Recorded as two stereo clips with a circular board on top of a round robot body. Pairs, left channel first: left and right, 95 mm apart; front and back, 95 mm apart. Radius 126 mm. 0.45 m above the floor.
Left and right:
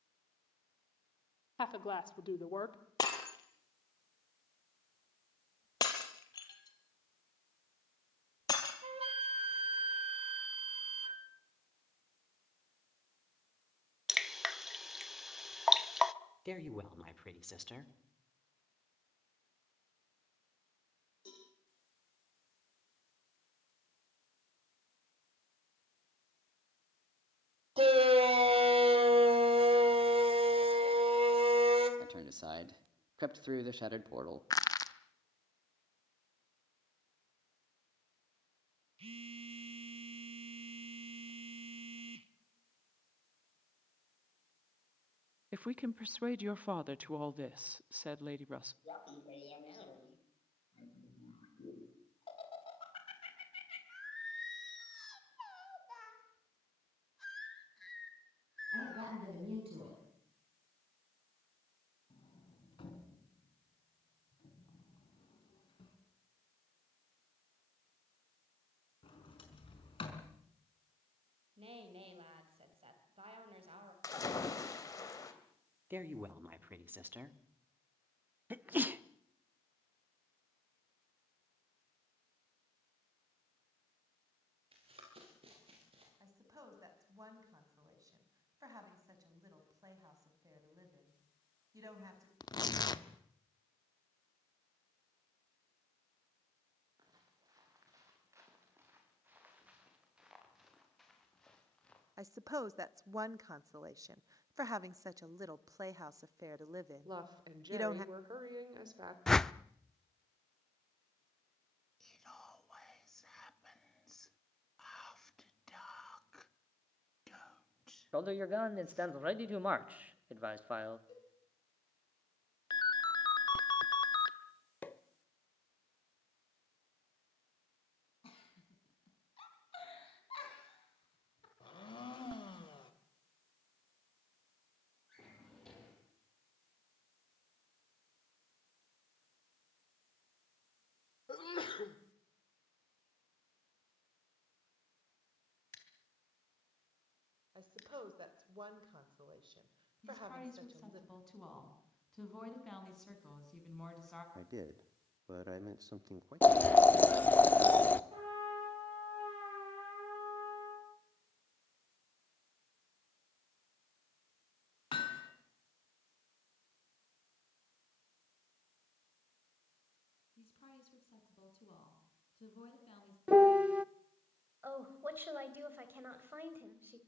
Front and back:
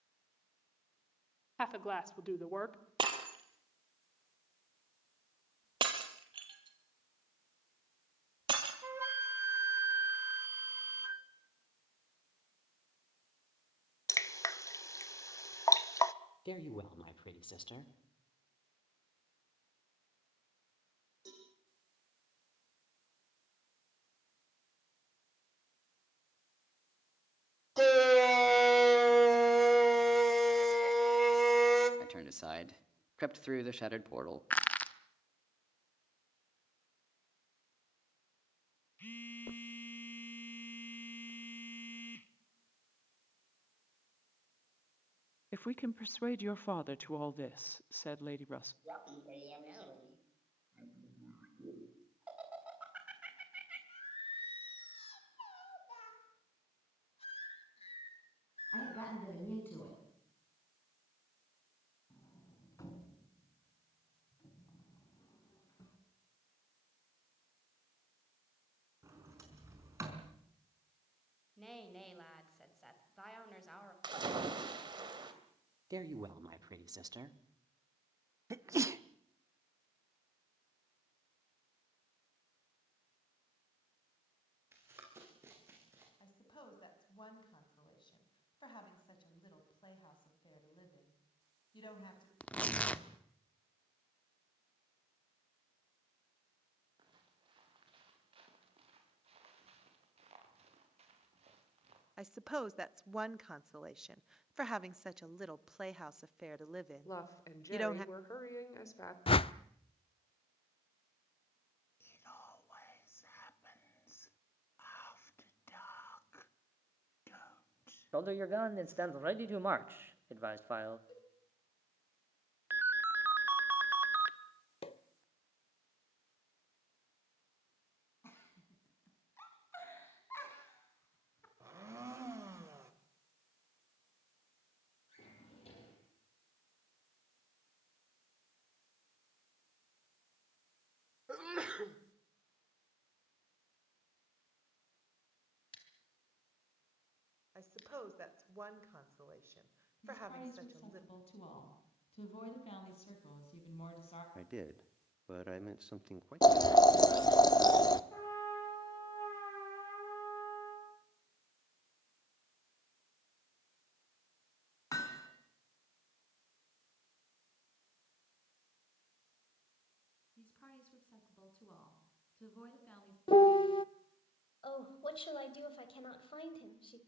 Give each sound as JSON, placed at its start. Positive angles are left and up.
{"t": 1.6, "sound": "a woman speaking", "azimuth_deg": 80, "distance_m": 1.6}
{"t": 3.0, "sound": "breaking glass", "azimuth_deg": 140, "distance_m": 3.0}
{"t": 8.8, "sound": "a flute", "azimuth_deg": -115, "distance_m": 0.8}
{"t": 14.1, "sound": "dripping", "azimuth_deg": -5, "distance_m": 1.2}
{"t": 16.4, "sound": "a woman speaking", "azimuth_deg": 5, "distance_m": 1.8}
{"t": 21.2, "sound": "a cowbell", "azimuth_deg": 130, "distance_m": 8.5}
{"t": 27.8, "sound": "a shout", "azimuth_deg": -90, "distance_m": 3.0}
{"t": 32.0, "sound": "a man speaking", "azimuth_deg": -100, "distance_m": 1.0}
{"t": 34.5, "sound": "crushing", "azimuth_deg": 65, "distance_m": 1.3}
{"t": 39.0, "sound": "a phone buzzing", "azimuth_deg": -70, "distance_m": 0.6}
{"t": 45.5, "sound": "a woman speaking", "azimuth_deg": -35, "distance_m": 0.7}
{"t": 48.8, "sound": "laughter", "azimuth_deg": 105, "distance_m": 4.0}
{"t": 53.9, "sound": "singing", "azimuth_deg": 5, "distance_m": 3.5}
{"t": 58.7, "sound": "a woman speaking", "azimuth_deg": -70, "distance_m": 7.5}
{"t": 62.1, "sound": "a sliding door", "azimuth_deg": 55, "distance_m": 3.5}
{"t": 69.0, "sound": "a sliding door", "azimuth_deg": 120, "distance_m": 4.5}
{"t": 71.6, "sound": "a woman speaking", "azimuth_deg": -90, "distance_m": 4.0}
{"t": 74.0, "sound": "a splash", "azimuth_deg": 145, "distance_m": 2.5}
{"t": 75.9, "sound": "a woman speaking", "azimuth_deg": -150, "distance_m": 1.6}
{"t": 78.5, "sound": "a sneeze", "azimuth_deg": -150, "distance_m": 1.1}
{"t": 84.7, "sound": "running footsteps", "azimuth_deg": -115, "distance_m": 8.0}
{"t": 86.2, "sound": "a woman speaking", "azimuth_deg": -35, "distance_m": 5.5}
{"t": 92.4, "sound": "tearing paper", "azimuth_deg": 70, "distance_m": 1.4}
{"t": 97.0, "sound": "footsteps", "azimuth_deg": -140, "distance_m": 6.5}
{"t": 102.2, "sound": "a woman speaking", "azimuth_deg": -100, "distance_m": 0.8}
{"t": 107.0, "sound": "a woman speaking", "azimuth_deg": -55, "distance_m": 2.5}
{"t": 109.3, "sound": "a whoosh", "azimuth_deg": 5, "distance_m": 0.6}
{"t": 112.0, "sound": "whispering", "azimuth_deg": 10, "distance_m": 0.7}
{"t": 118.1, "sound": "a man speaking", "azimuth_deg": -145, "distance_m": 1.5}
{"t": 121.1, "sound": "a cowbell", "azimuth_deg": 40, "distance_m": 7.0}
{"t": 122.7, "sound": "a ringtone", "azimuth_deg": 115, "distance_m": 1.1}
{"t": 124.8, "sound": "a pop", "azimuth_deg": 15, "distance_m": 0.7}
{"t": 128.2, "sound": "a giggle", "azimuth_deg": 65, "distance_m": 4.0}
{"t": 131.6, "sound": "a blender", "azimuth_deg": 120, "distance_m": 1.8}
{"t": 135.1, "sound": "a drawer", "azimuth_deg": 5, "distance_m": 7.0}
{"t": 141.3, "sound": "a sneeze", "azimuth_deg": 100, "distance_m": 1.7}
{"t": 145.7, "sound": "scissors", "azimuth_deg": 30, "distance_m": 3.0}
{"t": 147.6, "sound": "a woman speaking", "azimuth_deg": -120, "distance_m": 3.0}
{"t": 150.0, "sound": "a woman speaking", "azimuth_deg": 5, "distance_m": 6.0}
{"t": 154.3, "sound": "a man speaking", "azimuth_deg": -105, "distance_m": 0.8}
{"t": 156.4, "sound": "boiling", "azimuth_deg": 25, "distance_m": 1.1}
{"t": 158.1, "sound": "a trumpet", "azimuth_deg": -65, "distance_m": 9.5}
{"t": 164.9, "sound": "hammering", "azimuth_deg": 55, "distance_m": 2.5}
{"t": 170.4, "sound": "a woman speaking", "azimuth_deg": 75, "distance_m": 5.5}
{"t": 173.3, "sound": "a piano", "azimuth_deg": -15, "distance_m": 0.9}
{"t": 174.6, "sound": "a woman speaking", "azimuth_deg": -20, "distance_m": 3.5}